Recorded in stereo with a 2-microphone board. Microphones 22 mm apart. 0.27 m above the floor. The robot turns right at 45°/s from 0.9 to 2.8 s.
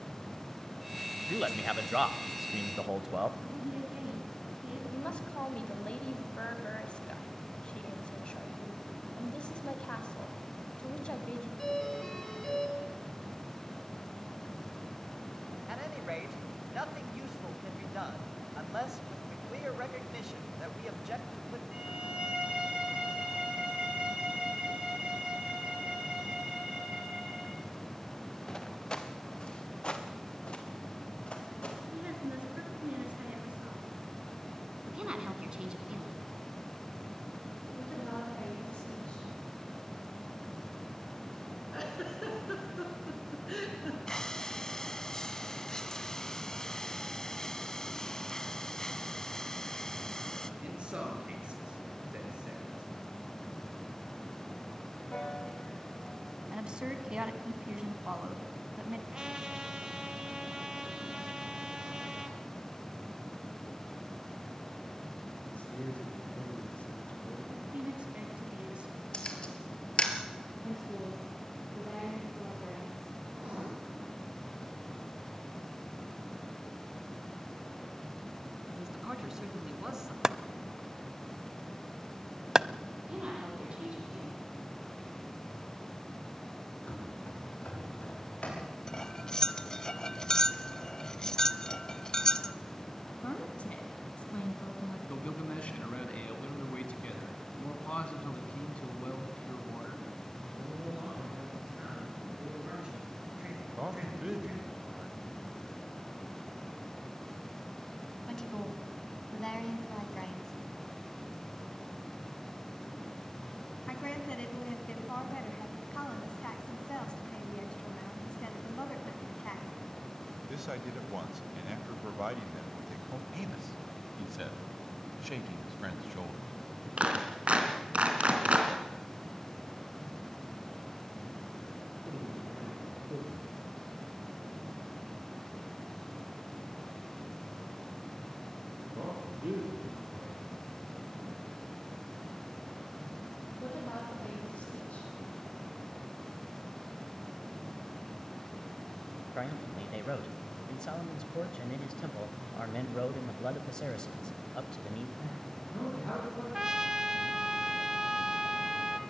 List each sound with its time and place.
1.3 s a man speaking: 10° left (ahead or behind), 1.0 m; by 3.3 s 15° right (ahead or behind), 1.0 m
3.4 s a woman speaking: 40° right (ahead or behind), 2.5 m
4.9 s a woman speaking: 50° left (ahead or behind), 2 m
11.6 s a doorbell: 20° left (ahead or behind), 4.5 m
15.7 s a man speaking: 15° right (ahead or behind), 1.5 m
21.7 s a violin: 45° right (ahead or behind), 6 m
28.5 s footsteps: 30° left (ahead or behind), 1.5 m; by 31.8 s 55° left (ahead or behind), 5 m
31.9 s a woman speaking: 65° right (ahead or behind), 4 m
34.9 s a woman speaking: 40° right (ahead or behind), 3 m
37.8 s a woman speaking: 55° left (ahead or behind), 5.5 m
41.7 s a giggle: 15° left (ahead or behind), 3.5 m
44.1 s breathing: 30° left (ahead or behind), 1.1 m
50.6 s a man speaking: 50° right (ahead or behind), 5 m
55.1 s a piano: 85° left, 9.5 m
56.5 s a woman speaking: 40° right (ahead or behind), 1.9 m
59.1 s a trumpet: 35° right (ahead or behind), 2 m
65.5 s a man speaking: 80° left, 6 m
67.5 s a woman speaking: 55° right (ahead or behind), 2.5 m
69.1 s a camera shutter: 45° left (ahead or behind), 2.5 m
70.6 s a woman speaking: 10° left (ahead or behind), 5 m
73.3 s writing: 75° right (ahead or behind), 6.5 m
78.7 s a man speaking: 25° right (ahead or behind), 2.5 m
80.2 s chopping: 25° right (ahead or behind), 0.5 m
83.0 s a woman speaking: 50° right (ahead or behind), 8.5 m
86.9 s running footsteps: 85° left, 7.5 m
88.9 s cutlery clinking: 25° left (ahead or behind), 0.7 m
93.2 s a woman speaking: 65° left (ahead or behind), 2 m
95.1 s a man speaking: 55° left (ahead or behind), 3 m
100.6 s a man speaking: 35° right (ahead or behind), 6 m
103.8 s a man speaking: 25° right (ahead or behind), 1.7 m
108.3 s a woman speaking: 15° left (ahead or behind), 2.5 m
113.9 s a woman speaking: 40° left (ahead or behind), 2.5 m
120.5 s a man speaking: 10° right (ahead or behind), 1.0 m
123.3 s a man speaking: 5° left (ahead or behind), 1.3 m
127.0 s a clap: 65° right (ahead or behind), 3 m
132.1 s a man speaking: 15° left (ahead or behind), 7 m
138.9 s a man speaking: 70° right (ahead or behind), 6.5 m
143.6 s a woman speaking: 80° left, 9.5 m
149.3 s a man speaking: 30° left (ahead or behind), 1.0 m
155.2 s a man speaking: 50° left (ahead or behind), 7.5 m
156.5 s a trumpet: 30° right (ahead or behind), 1.1 m